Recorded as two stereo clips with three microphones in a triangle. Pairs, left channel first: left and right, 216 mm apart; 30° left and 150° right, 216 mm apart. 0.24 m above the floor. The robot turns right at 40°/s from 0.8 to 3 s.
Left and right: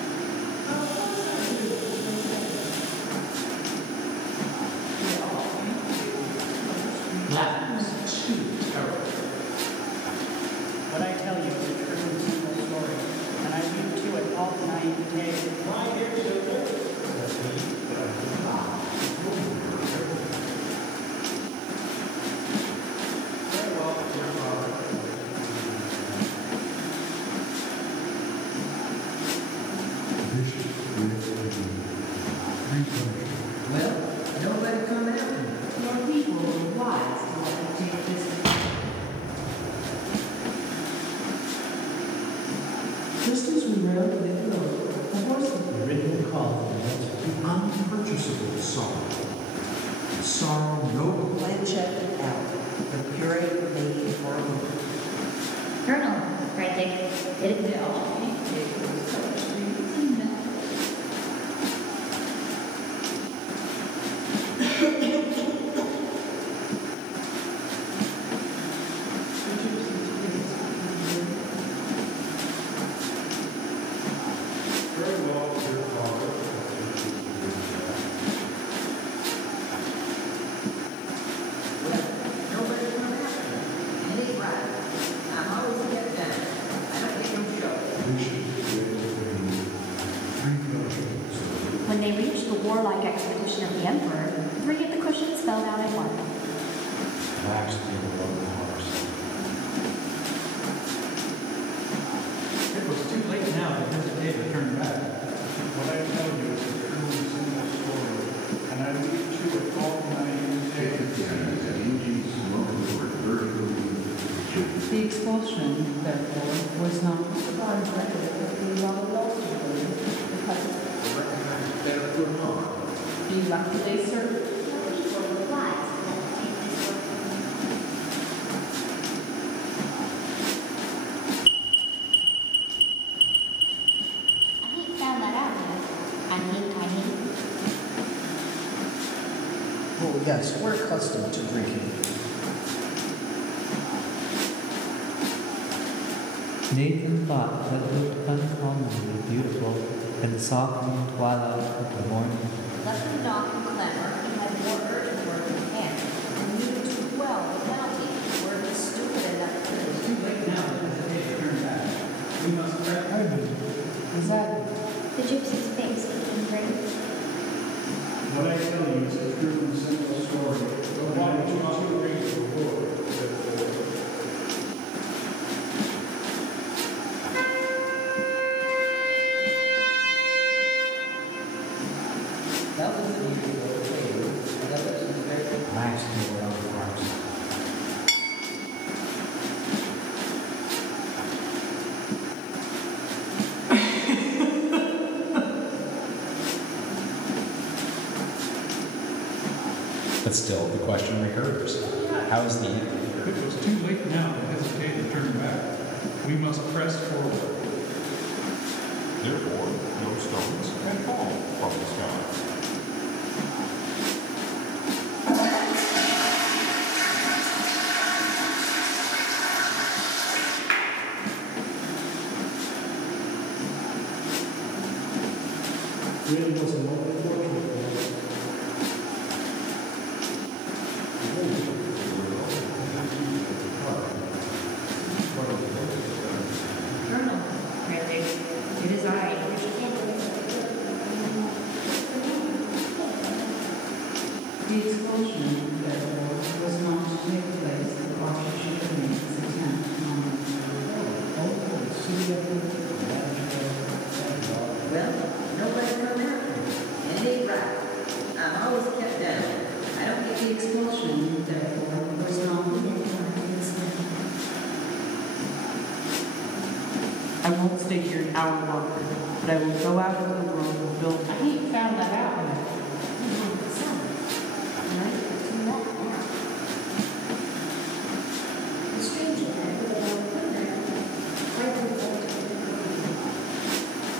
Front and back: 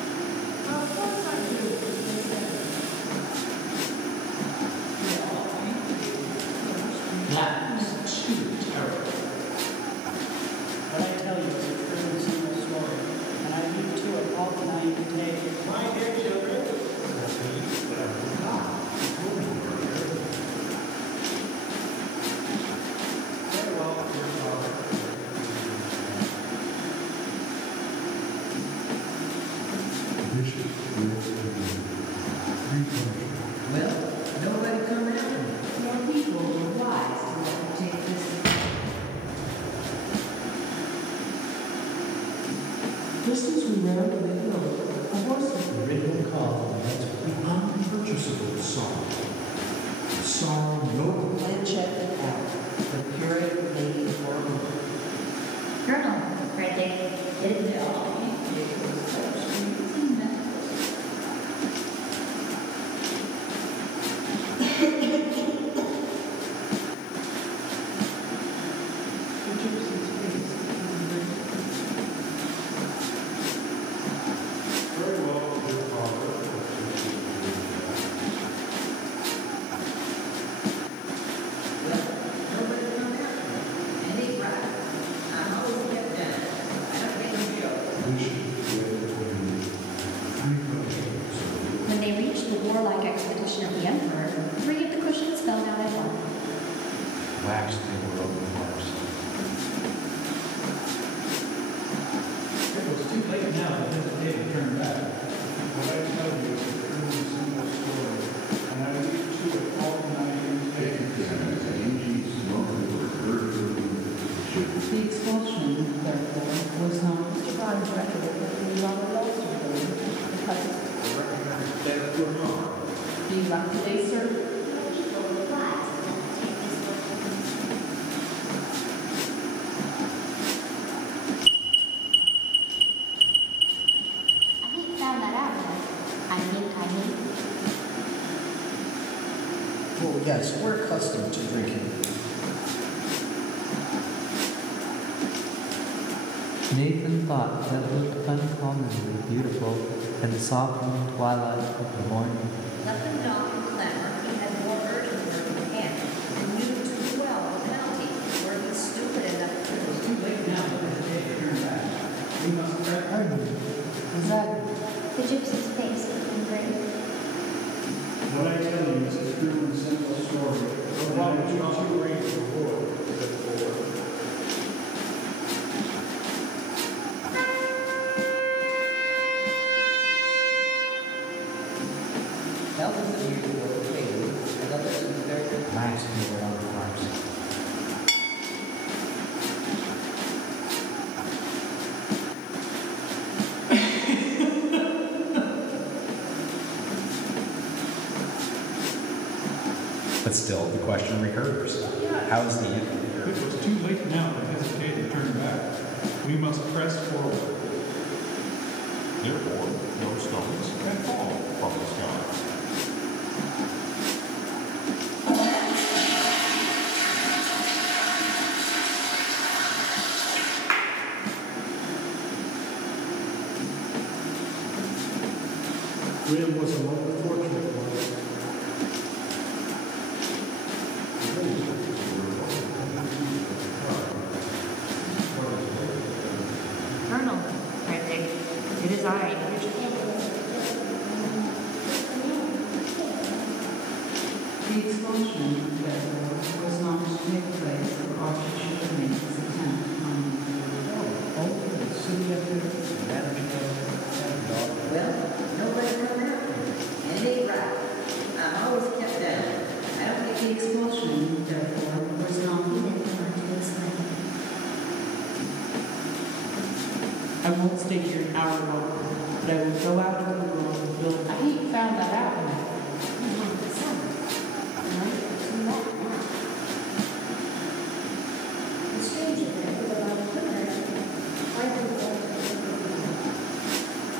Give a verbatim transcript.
That was too terrible. But I tell you, it's a true and simple story, and I leave to it all tonight today. My dear children, very well, dear Father. Well, nobody coming out. Your people were wise to let you take this. Just as we rarely know, a horse with the original call the unpurchasable sorrow. Sorrow no plan checked out, but purity made for a moment. Colonel, Frederick, it is all warlike expedition of the Emperor, three of the cushions fell down at once. Wax the world of Mars. It was too late now to hesitate to turn back. What I tell you is a true and simple story, and I leave to it all tonight. The expulsion, therefore, was not on record of the Lawless because of do you like today's service? I ain't found that out yet. I think I need. Well, yes, we're accustomed to drinking. Nathan thought that looked uncommonly beautiful in the softening twilight of the morning. Let them knock and clamor. He had more urgent work in hand, and knew too well the penalty. Were he stupid enough to... It was too late now to hesitate to turn back. We must pray. Pardon me. Was that... The gypsy's face became grave. What I tell you is a true and simple story. But why would you not agree to the war? That was the years ago, okay, and that was very last year around the parks. But still, the question recurs. How is the end? It was too late now to hesitate to turn back. We must press forward. Therefore, no stones can fall from the sky. Grim was a most fortunate one. Colonel, Frederick, it is I. The expulsion, therefore, was not to take place for Archbishop of Mainz attempt on only the city of the Vatican. Well, nobody run out. And they right. I'm always kept down. I don't get the expulsion, therefore, was not within Vatican's land. I won't stay here an hour longer, but I will go out into the world and build. I ain't found that out yet.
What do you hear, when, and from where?
0.7 s a woman speaking: 85° right, 2.5 m; by 2.6 s 10° right, 2.5 m
5.0 s a woman speaking: 15° left, 2 m
7.3 s a woman speaking: 25° right, 2.5 m
10.9 s a man speaking: 20° left, 1.3 m
15.6 s a man speaking: 30° left, 3 m
17.9 s a man speaking: 55° right, 4 m
23.5 s a man speaking: 175° left, 2 m
30.2 s a man speaking: 70° left, 2 m
33.7 s a man speaking: 60° left, 2.5 m
35.8 s a woman speaking: 170° right, 1.9 m
38.5 s an explosion: 145° right, 1.1 m
43.2 s a woman speaking: 95° left, 1.7 m
45.7 s a man speaking: 10° left, 3 m
47.2 s a woman speaking: 160° left, 2 m
51.4 s a woman speaking: 145° right, 1.5 m
55.9 s a woman speaking: 175° right, 3.5 m
57.6 s a woman speaking: 5° left, 3 m
64.6 s a cough: 85° right, 3.5 m
69.5 s a woman speaking: 125° left, 3.5 m
74.9 s a man speaking: 80° left, 2.0 m
81.8 s a man speaking: 20° left, 2.5 m
88.0 s a man speaking: 85° right, 3.5 m
91.9 s a woman speaking: 15° left, 1.5 m
97.2 s a man speaking: 70° right, 1.8 m
102.7 s a man speaking: straight ahead, 1.9 m
105.7 s a man speaking: 170° left, 1.5 m
110.8 s a man speaking: 90° right, 4 m
114.9 s a woman speaking: 175° right, 1.0 m
117.3 s a woman speaking: 75° right, 1.2 m
121.0 s a man speaking: 155° left, 2.5 m
123.3 s a woman speaking: 55° left, 1.4 m
124.7 s a woman speaking: 10° left, 3.5 m
131.4 s an alarm: 120° left, 2 m
134.6 s a woman speaking: 145° left, 1.4 m
140.0 s a man speaking: 50° left, 1.2 m
142.0 s scissors: 170° right, 1.1 m
146.7 s a man speaking: 80° left, 1.1 m
152.8 s a woman speaking: 30° left, 1.7 m
159.7 s a man speaking: 125° right, 1.9 m
163.1 s a woman speaking: 75° left, 1.1 m
165.2 s a woman speaking: 90° right, 1.8 m
168.3 s a man speaking: 115° right, 2.5 m
170.9 s a man speaking: 135° left, 3 m
177.3 s a trumpet: 125° right, 1.6 m
182.8 s a man speaking: 120° left, 1.4 m
185.5 s a man speaking: 30° right, 1.6 m
188.1 s a bell: 120° right, 0.6 m
193.7 s a giggle: 10° right, 1.6 m
200.2 s a man speaking: 95° left, 1.2 m
201.8 s a woman speaking: 95° right, 1.6 m
203.2 s a man speaking: 70° left, 1.5 m
209.2 s a man speaking: 55° left, 1.1 m
215.3 s a toilet flushing: 35° left, 1.1 m
220.7 s a clap: 75° right, 1.8 m
226.3 s a man speaking: 120° left, 2.5 m
231.2 s a man speaking: 165° right, 3.5 m
237.1 s a woman speaking: 65° right, 1.9 m
239.8 s a woman speaking: 35° right, 3.5 m
244.7 s a woman speaking: 50° right, 2.5 m
250.5 s a man speaking: 65° right, 1.1 m
254.8 s a man speaking: 55° left, 2 m
260.4 s a woman speaking: 125° right, 3 m
262.7 s a woman speaking: 65° right, 3.5 m
267.4 s a woman speaking: 170° left, 1.4 m
271.3 s a woman speaking: 75° left, 1.3 m
273.2 s a woman speaking: 150° left, 1.4 m
278.9 s a woman speaking: 50° right, 4 m